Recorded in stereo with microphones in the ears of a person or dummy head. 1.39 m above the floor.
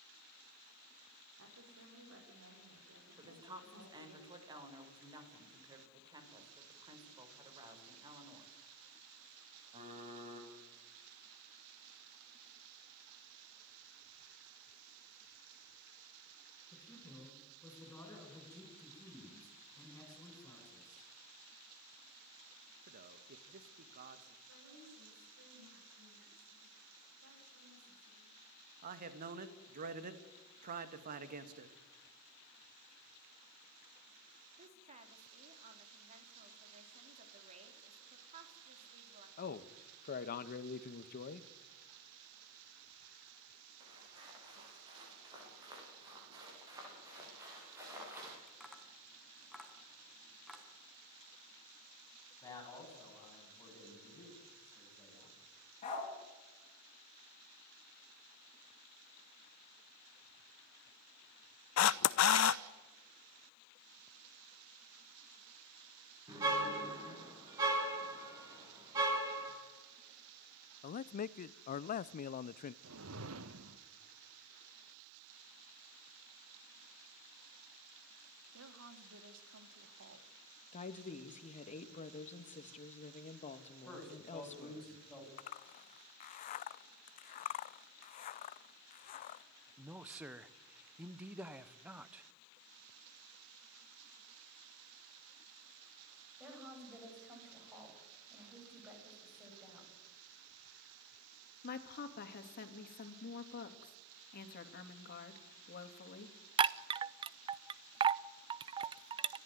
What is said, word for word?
At this very budget night, because Thompson's anger toward Eleanor was nothing compared with the tempest that the principal had aroused in Eleanor. The pupil was the daughter of the Duke de Guise, an excellent flautist. Though, if this be God's... I have known it, dreaded it, tried to fight against it. This travesty on the conventional traditions of the race is preposterously blunt. Oh, cried Andre, leaping with joy. That also I am forbidden to do, said Zayda. Well, let's make it our last meal on the trip. Besides these, he had eight brothers and sisters living in Baltimore First, and elsewhere. No, sir. Indeed, I have not. Their Hans Biddles come to a halt, and a hasty breakfast is served out. My papa has sent me some more books, answered Ermengarde woefully.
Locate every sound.
1.4 s a woman speaking: 85° right, 5 m
3.2 s a woman speaking: 25° right (ahead or behind), 5 m
9.7 s typing on a keyboard: 35° right (ahead or behind), 5 m
16.7 s a man speaking: 15° left (ahead or behind), 7 m
22.9 s a man speaking: 55° right (ahead or behind), 1.7 m
24.5 s a woman speaking: 75° right (ahead or behind), 9 m
28.8 s a man speaking: 50° right (ahead or behind), 2 m
34.6 s a woman speaking: 40° right (ahead or behind), 3.5 m
39.4 s a man speaking: 50° left (ahead or behind), 1.3 m
43.8 s footsteps: 30° right (ahead or behind), 10 m; by 48.4 s 15° right (ahead or behind), 9.5 m
48.5 s tapping: 5° right (ahead or behind), 4 m
52.4 s a man speaking: 15° left (ahead or behind), 10 m
55.8 s a dog barking: 35° left (ahead or behind), 5.5 m
61.8 s a camera shutter: 75° left (ahead or behind), 0.6 m
66.3 s a car horn: 15° right (ahead or behind), 6.5 m
70.8 s a man speaking: 40° left (ahead or behind), 0.5 m
72.8 s a whoosh: 75° right (ahead or behind), 1.1 m
78.5 s a woman speaking: 80° right, 2 m
80.7 s a woman speaking: 40° left (ahead or behind), 1.8 m
83.8 s a man speaking: centre (ahead or behind), 7.5 m
85.4 s a zipper: 40° left (ahead or behind), 0.7 m
89.8 s a man speaking: 10° right (ahead or behind), 0.8 m
96.4 s a woman speaking: 10° right (ahead or behind), 9 m
101.6 s a woman speaking: 55° left (ahead or behind), 3 m
106.6 s a chime: 30° right (ahead or behind), 0.6 m